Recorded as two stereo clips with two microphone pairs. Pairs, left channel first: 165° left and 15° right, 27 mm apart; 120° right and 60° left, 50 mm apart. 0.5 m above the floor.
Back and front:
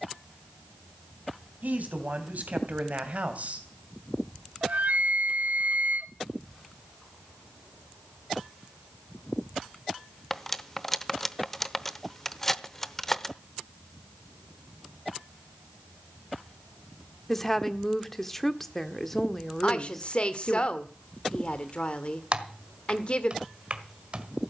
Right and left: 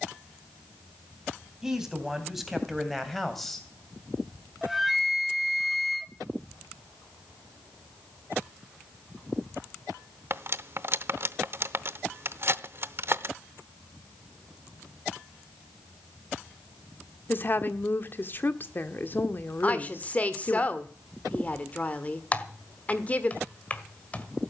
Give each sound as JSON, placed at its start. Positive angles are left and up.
{"t": 1.6, "sound": "a man speaking", "azimuth_deg": -20, "distance_m": 3.5}
{"t": 4.6, "sound": "a flute", "azimuth_deg": -25, "distance_m": 0.8}
{"t": 10.3, "sound": "cutlery clinking", "azimuth_deg": 90, "distance_m": 0.8}
{"t": 17.3, "sound": "a woman speaking", "azimuth_deg": -125, "distance_m": 1.2}
{"t": 19.6, "sound": "a woman speaking", "azimuth_deg": -175, "distance_m": 1.6}
{"t": 22.3, "sound": "typing on a keyboard", "azimuth_deg": -60, "distance_m": 1.6}